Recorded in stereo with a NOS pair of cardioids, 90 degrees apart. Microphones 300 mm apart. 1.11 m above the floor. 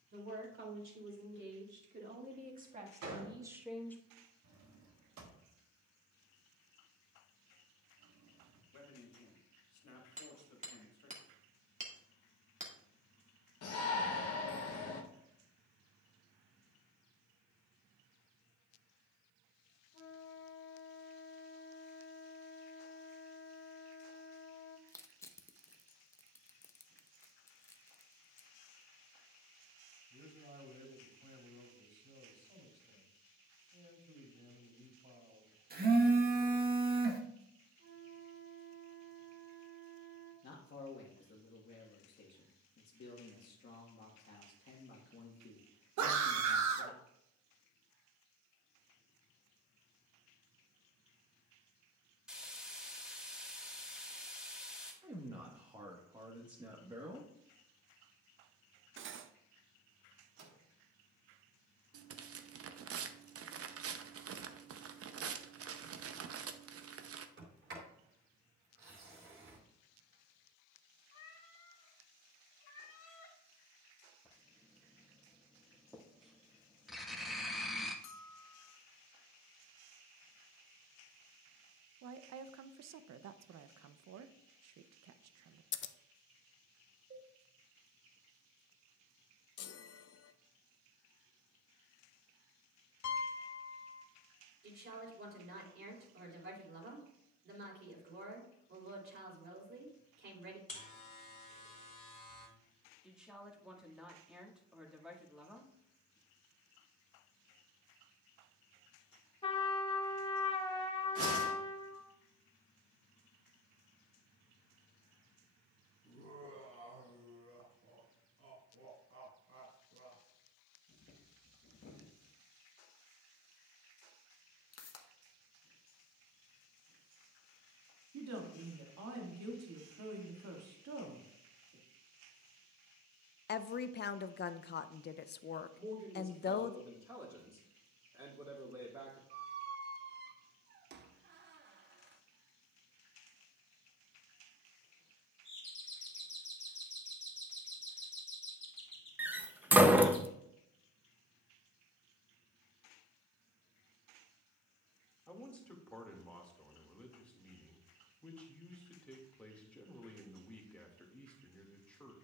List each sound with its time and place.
0.1 s a woman speaking: 45° right, 4 m; by 4.0 s 10° left, 1.2 m
3.0 s a gunshot: 65° right, 3.5 m
4.4 s a drawer: 60° right, 1.5 m
8.7 s a man speaking: 65° left, 1.9 m
10.2 s hammering: 25° right, 1.9 m
13.6 s a shout: 55° left, 1.0 m
19.9 s a flute: 45° left, 0.9 m
24.9 s crushing: 10° left, 0.6 m
30.1 s a man speaking: 35° right, 3.5 m
35.7 s a phone buzzing: 30° right, 1.4 m
37.8 s a flute: 35° right, 3.5 m
40.4 s a man speaking: 40° left, 1.4 m
46.0 s a scream: 70° right, 1.0 m
52.3 s frying: 5° right, 3 m
55.0 s a man speaking: 15° right, 1.4 m
59.0 s cutlery clinking: 45° right, 0.5 m
60.4 s a microwave: 60° right, 1.6 m
61.9 s tearing paper: 50° right, 0.7 m
67.4 s a sliding door: 45° right, 3.5 m
71.1 s a cat meowing: 50° left, 1.5 m
74.2 s writing: straight ahead, 1.9 m
78.0 s a bell: 65° left, 1.0 m
82.0 s a woman speaking: 60° right, 0.7 m
85.7 s scissors: 40° left, 0.6 m
87.1 s a cowbell: 40° right, 3.5 m
89.6 s a chime: 55° left, 0.6 m
93.0 s a piano: 70° left, 1.8 m
94.6 s a woman speaking: 45° right, 3.5 m
100.7 s a buzzer: 25° left, 3 m
103.0 s a woman speaking: straight ahead, 2.0 m
109.4 s a trumpet: 15° left, 1.1 m
111.2 s a whoosh: 50° right, 3 m
116.0 s laughter: 50° right, 4.5 m
120.9 s breathing: 45° left, 1.3 m
124.7 s a pop: 55° left, 1.2 m
128.1 s a woman speaking: 60° right, 2.0 m
133.5 s a woman speaking: 35° left, 0.5 m
135.8 s a man speaking: 15° right, 2.5 m
139.3 s a squeak: 35° right, 0.6 m
145.4 s a doorbell: 20° left, 2.5 m
149.2 s a door slam: 5° right, 0.6 m
155.3 s a man speaking: 5° left, 2.0 m